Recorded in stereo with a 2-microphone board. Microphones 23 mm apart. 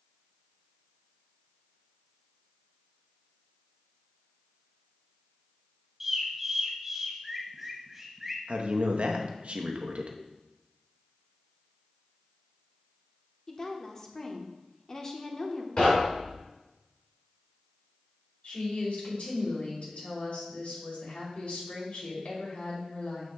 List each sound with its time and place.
6.0 s a bird: 10° right (ahead or behind), 1.2 m
8.5 s a man speaking: 65° right (ahead or behind), 0.8 m
13.5 s a woman speaking: 25° left (ahead or behind), 0.9 m
15.8 s knocking: 35° left (ahead or behind), 3 m
18.4 s a woman speaking: 75° left (ahead or behind), 3 m